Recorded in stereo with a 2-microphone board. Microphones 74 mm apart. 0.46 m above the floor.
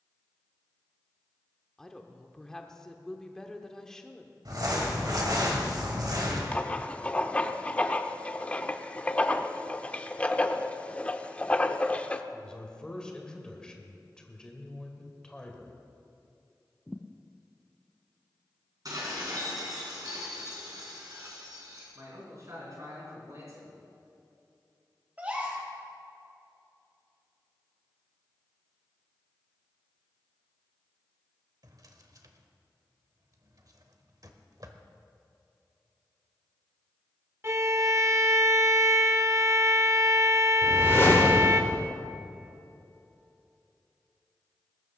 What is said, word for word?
I don't know, perhaps it will be better that I should. It was our first introduction to a genuine tiger.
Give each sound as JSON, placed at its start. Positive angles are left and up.
{"t": 1.8, "sound": "a woman speaking", "side_deg": 10, "distance_m": 1.1}
{"t": 4.5, "sound": "crumpling", "side_deg": -60, "distance_m": 3.0}
{"t": 6.5, "sound": "writing", "side_deg": 20, "distance_m": 0.6}
{"t": 12.3, "sound": "a man speaking", "side_deg": 15, "distance_m": 1.9}
{"t": 16.9, "sound": "a thud", "side_deg": 5, "distance_m": 1.1}
{"t": 18.9, "sound": "dishes clattering", "side_deg": -60, "distance_m": 3.5}
{"t": 21.9, "sound": "a man speaking", "side_deg": -50, "distance_m": 6.0}
{"t": 25.2, "sound": "a gasp", "side_deg": -20, "distance_m": 3.0}
{"t": 31.6, "sound": "a drawer", "side_deg": -55, "distance_m": 1.2}
{"t": 37.4, "sound": "a violin", "side_deg": -35, "distance_m": 0.7}
{"t": 40.6, "sound": "a whoosh", "side_deg": 35, "distance_m": 1.4}